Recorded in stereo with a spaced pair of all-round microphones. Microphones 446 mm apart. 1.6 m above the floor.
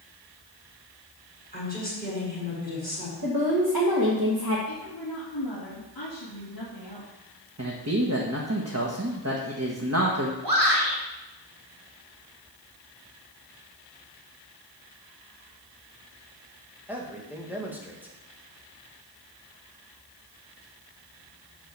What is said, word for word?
I'm just getting him a bit of sun. The Boons and the Lincolns had. If it were not for Mother, I should read nothing else. Can it be that nothing tells him that it is not a... Everything demonstrates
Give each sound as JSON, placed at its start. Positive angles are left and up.
{"t": 1.5, "sound": "a woman speaking", "side_deg": 20, "distance_m": 6.5}
{"t": 3.2, "sound": "a woman speaking", "side_deg": -50, "distance_m": 2.5}
{"t": 4.7, "sound": "a woman speaking", "side_deg": 50, "distance_m": 3.5}
{"t": 7.6, "sound": "a man speaking", "side_deg": -35, "distance_m": 1.7}
{"t": 10.4, "sound": "a shout", "side_deg": -65, "distance_m": 4.0}
{"t": 16.9, "sound": "a man speaking", "side_deg": -5, "distance_m": 2.5}